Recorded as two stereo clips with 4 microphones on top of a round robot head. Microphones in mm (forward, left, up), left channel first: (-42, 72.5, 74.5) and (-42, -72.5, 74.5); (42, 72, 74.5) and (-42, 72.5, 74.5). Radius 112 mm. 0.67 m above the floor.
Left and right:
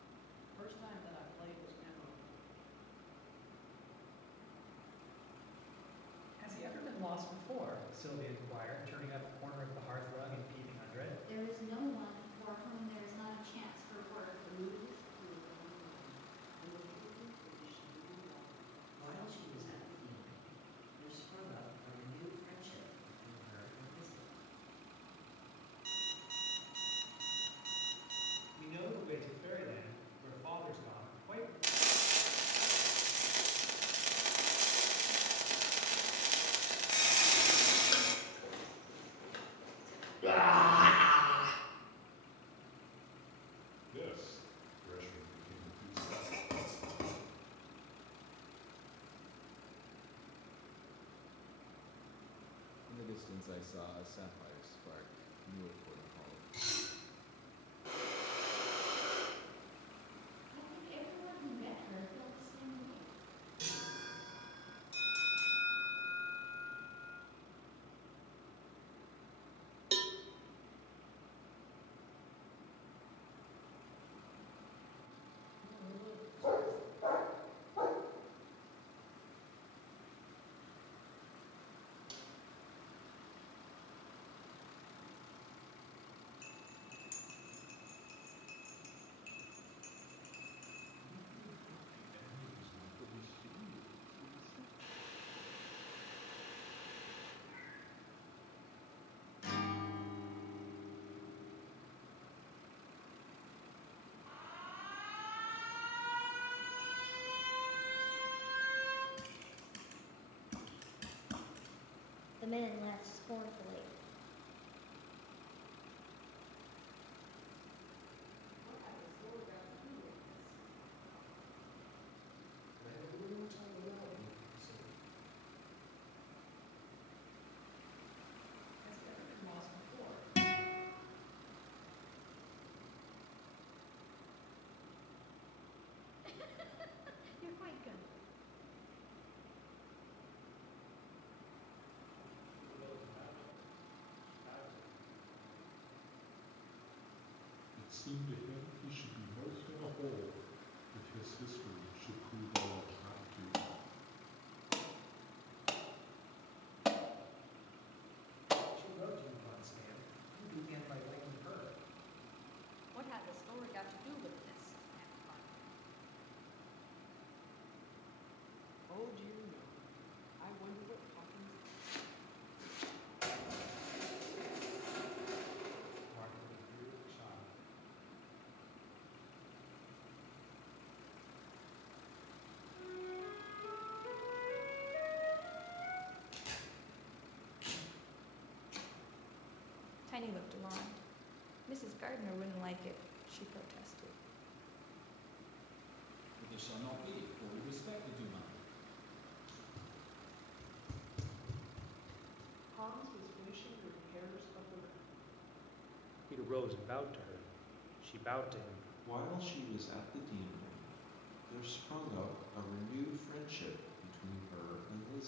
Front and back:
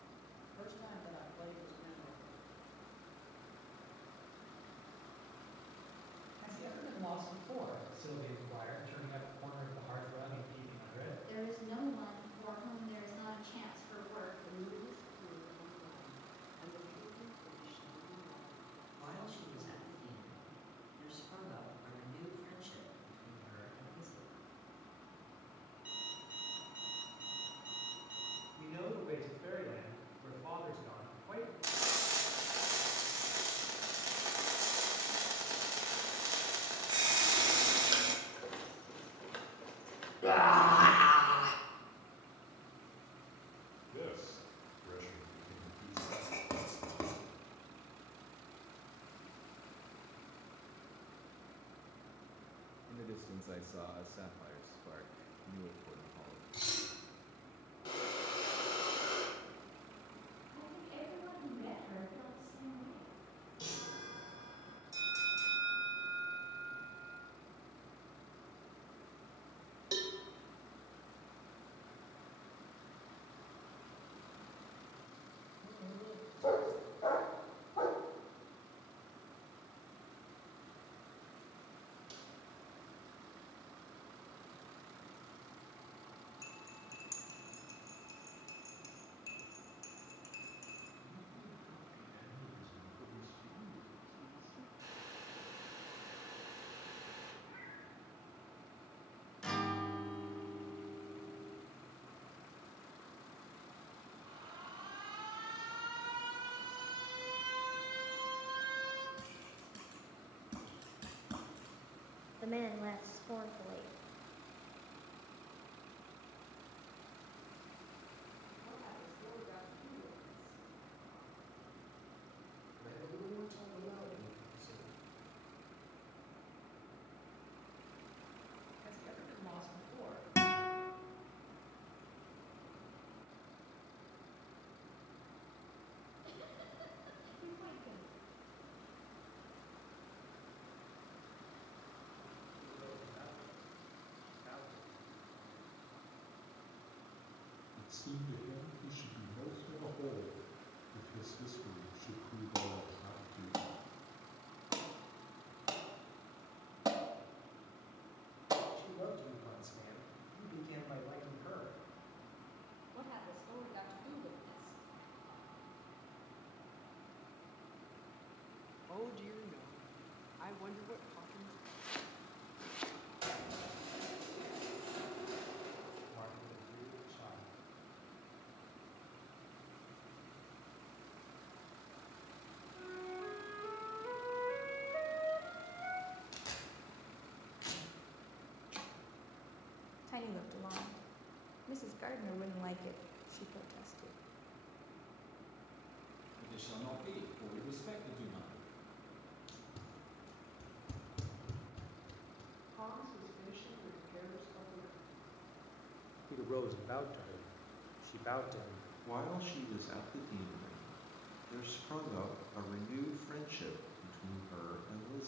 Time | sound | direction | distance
0.5 | a man speaking | 15° left | 1.4 m
6.4 | a man speaking | 175° left | 1.5 m
11.3 | a woman speaking | 35° left | 2.5 m
14.4 | a woman speaking | 85° left | 1.7 m
19.0 | a man speaking | 100° left | 2.5 m
25.9 | an alarm clock | 105° right | 0.5 m
28.6 | a man speaking | 125° right | 1.6 m
31.6 | frying | 125° right | 0.8 m
36.9 | a running tap | 150° left | 0.9 m
38.2 | a rattle | 80° left | 1.0 m
40.2 | a scream | 55° left | 1.6 m
43.9 | a man speaking | 50° left | 1.6 m
46.0 | writing | 60° left | 1.1 m
52.9 | a man speaking | 130° left | 0.5 m
56.5 | dishes clattering | 30° left | 1.4 m
57.9 | breathing | 15° left | 0.7 m
60.5 | a woman speaking | 120° right | 1.9 m
63.6 | a chime | 65° right | 0.6 m
64.9 | a bell | 135° left | 1.9 m
69.9 | a cowbell | 135° right | 0.5 m
75.6 | a dog barking | 25° left | 0.7 m
82.1 | a snare drum | 150° right | 0.7 m
86.4 | cutlery clinking | 55° left | 0.9 m
91.0 | a man speaking | 130° right | 1.0 m
93.0 | a man speaking | 150° right | 0.6 m
94.8 | boiling | 130° left | 1.8 m
97.4 | a cat meowing | 35° left | 1.2 m
99.4 | a guitar | 85° left | 0.9 m
104.3 | an alarm | 165° right | 0.7 m
109.2 | typing on a keyboard | 120° right | 1.7 m
112.4 | a woman speaking | 120° left | 0.9 m
118.6 | a woman speaking | 50° left | 1.4 m
122.8 | a man speaking | 120° left | 1.9 m
128.8 | a man speaking | 105° left | 1.5 m
130.4 | a guitar | 55° left | 0.6 m
136.0 | a giggle | 175° right | 0.9 m
142.6 | a man speaking | 75° left | 1.2 m
147.8 | a man speaking | 10° left | 1.3 m
152.6 | an alarm | straight behind | 0.8 m
158.8 | a man speaking | 35° left | 1.6 m
162.9 | a woman speaking | straight behind | 1.1 m
168.9 | a woman speaking | 85° left | 0.6 m
171.7 | chopping | 80° left | 0.6 m
173.2 | keys jangling | 175° left | 1.8 m
176.1 | a man speaking | 40° left | 1.7 m
182.8 | a flute | 115° left | 1.1 m
186.3 | tearing paper | 45° left | 1.1 m
188.7 | chopping | 105° left | 0.6 m
190.1 | a woman speaking | straight ahead | 0.7 m
196.4 | a man speaking | 85° right | 1.2 m
199.5 | tape being pulled | 5° left | 0.6 m
202.7 | a woman speaking | 145° right | 1.2 m
206.3 | a man speaking | 10° right | 0.5 m
209.0 | a man speaking | 55° left | 0.9 m